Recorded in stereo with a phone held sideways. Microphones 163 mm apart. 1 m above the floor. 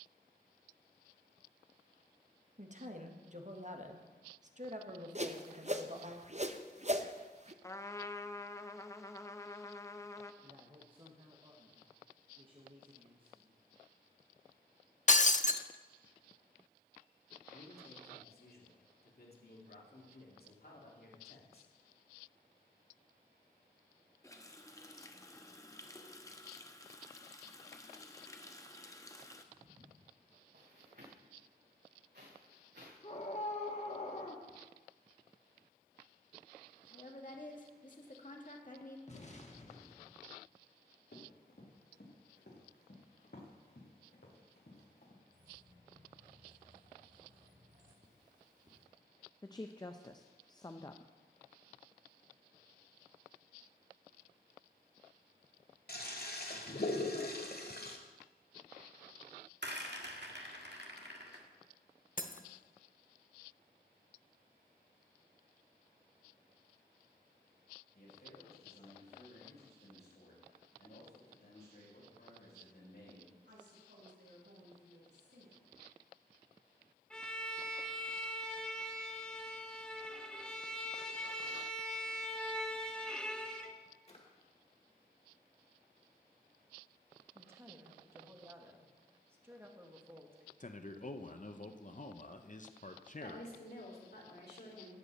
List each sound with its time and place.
2.6 s a woman speaking: 45° right (ahead or behind), 1.3 m
5.2 s a whoosh: 40° right (ahead or behind), 0.7 m
7.6 s a trumpet: 15° left (ahead or behind), 0.5 m
10.4 s a man speaking: 30° right (ahead or behind), 1.2 m
15.1 s breaking glass: 45° left (ahead or behind), 0.5 m
17.5 s a man speaking: 65° left (ahead or behind), 2.5 m
24.2 s a running tap: 20° left (ahead or behind), 0.9 m
29.5 s footsteps: 60° right (ahead or behind), 4 m; by 32.9 s 75° right (ahead or behind), 5.5 m
33.0 s a scream: 40° left (ahead or behind), 1.8 m
36.8 s a woman speaking: 50° left (ahead or behind), 1.9 m
39.1 s an explosion: 40° left (ahead or behind), 1.3 m
41.1 s running footsteps: 70° left (ahead or behind), 4.5 m; by 45.2 s 60° left (ahead or behind), 4 m
45.3 s keys jangling: 55° right (ahead or behind), 3.5 m
48.0 s cutlery clinking: 25° right (ahead or behind), 1.5 m
49.4 s a woman speaking: 25° left (ahead or behind), 0.5 m
55.9 s a toilet flushing: 65° left (ahead or behind), 1.4 m
59.6 s a rattle: 85° right, 1.7 m
62.2 s breaking glass: 50° left (ahead or behind), 1.0 m
67.9 s a man speaking: 70° left (ahead or behind), 5.5 m
73.5 s a woman speaking: 85° right, 5 m
77.1 s a violin: 5° left (ahead or behind), 1.4 m
84.1 s a drawer: 40° left (ahead or behind), 1.8 m
87.3 s a woman speaking: 15° right (ahead or behind), 1.5 m
90.6 s a man speaking: 50° left (ahead or behind), 0.8 m
93.2 s a woman speaking: 70° left (ahead or behind), 4 m